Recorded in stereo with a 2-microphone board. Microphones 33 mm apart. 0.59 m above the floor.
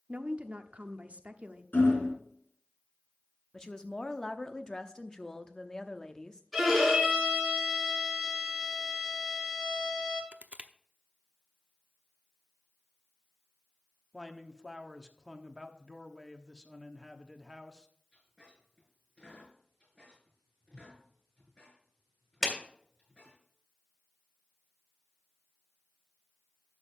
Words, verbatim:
Knowing did not come by speculating. But she was more elaborately dressed and jeweled than the other ladies. Flaming flowers clung about the doorway of this uninhabited house.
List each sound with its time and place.
0.1 s a woman speaking: 45° right (ahead or behind), 0.9 m
1.7 s hammering: 80° left, 4 m
3.5 s a woman speaking: 20° left (ahead or behind), 0.8 m
6.5 s a violin: 5° right (ahead or behind), 5 m
10.3 s crushing: 50° right (ahead or behind), 0.7 m
14.1 s a man speaking: 20° right (ahead or behind), 1.1 m
18.1 s a squeak: 35° left (ahead or behind), 6.5 m
22.4 s a clap: 15° left (ahead or behind), 2.5 m